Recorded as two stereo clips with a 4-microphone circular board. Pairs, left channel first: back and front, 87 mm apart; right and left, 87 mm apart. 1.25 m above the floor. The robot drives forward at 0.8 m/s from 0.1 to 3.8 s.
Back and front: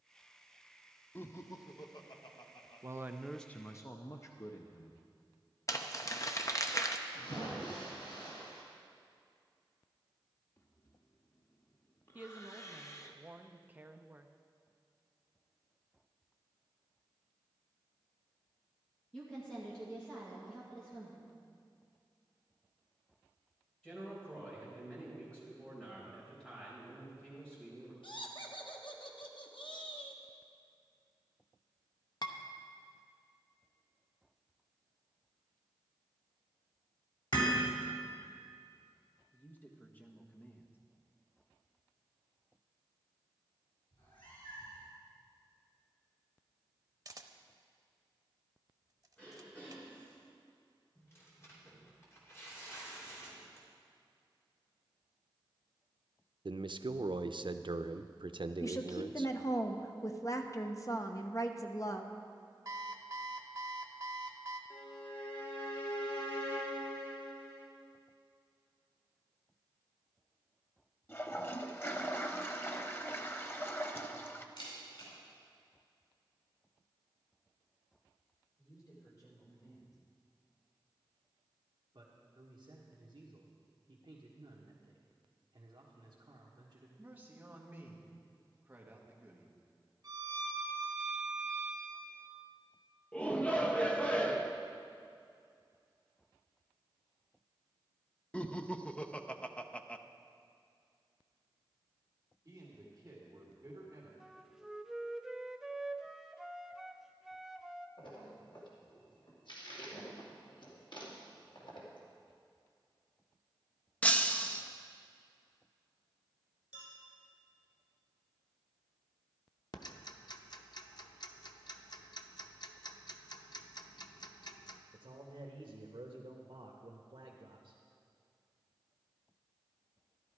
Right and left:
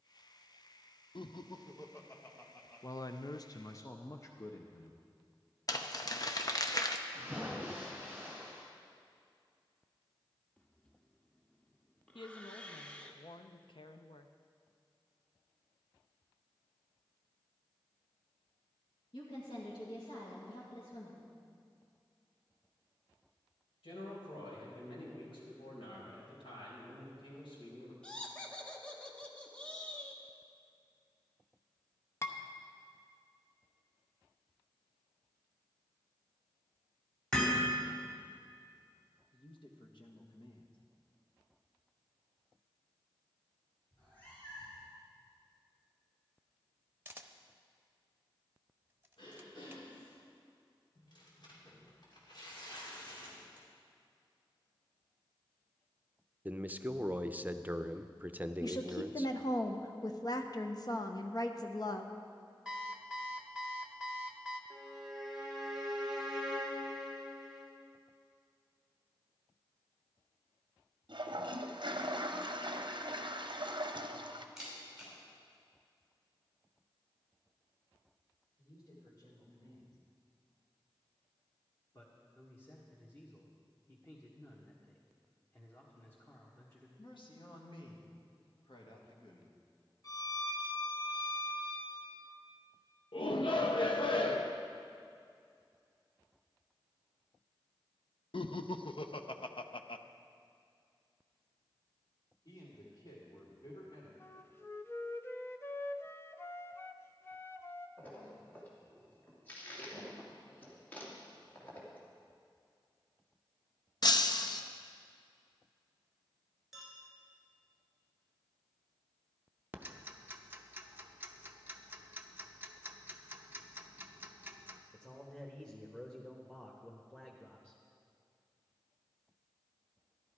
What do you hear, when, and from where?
1.1 s laughter: 110° right, 0.7 m; by 2.8 s 155° right, 1.8 m
2.8 s a man speaking: 45° right, 0.7 m; by 5.0 s 135° right, 0.6 m
5.7 s crumpling: 130° right, 0.8 m
7.1 s a splash: 165° left, 5.5 m
10.6 s breathing: 155° right, 0.9 m
12.2 s a woman speaking: 70° right, 0.7 m
19.1 s a woman speaking: 100° right, 2 m
23.8 s a man speaking: 100° right, 5 m
28.0 s laughter: 170° right, 1.4 m
32.2 s dishes clattering: 150° right, 0.9 m
37.3 s hammering: 170° right, 3 m
39.3 s a man speaking: 115° right, 1.4 m
43.9 s a cat meowing: 160° right, 4 m
47.0 s a camera shutter: 30° left, 0.7 m
49.2 s throat clearing: 110° right, 4.5 m
51.0 s tearing paper: 120° right, 3 m
56.5 s a man speaking: 20° left, 0.5 m
58.6 s a woman speaking: 130° right, 0.9 m
62.6 s an alarm clock: 15° left, 1.0 m
64.7 s a violin: 175° left, 1.9 m
71.1 s a toilet flushing: 120° left, 0.7 m
74.6 s a camera shutter: 170° left, 4.5 m
78.6 s a man speaking: 130° right, 4 m
81.9 s a man speaking: 30° right, 1.5 m
87.0 s a man speaking: 70° right, 1.8 m
90.0 s a violin: 45° right, 1.7 m
93.1 s a shout: 105° right, 0.6 m
98.3 s laughter: 105° right, 0.7 m
102.5 s a man speaking: 60° right, 2.5 m
104.2 s a flute: 80° right, 0.5 m
108.0 s a splash: 160° right, 2.5 m
114.0 s breaking glass: 110° right, 0.6 m
116.7 s a clink: straight behind, 3.5 m
119.7 s ticking: 155° left, 0.7 m
124.9 s a man speaking: 10° right, 1.1 m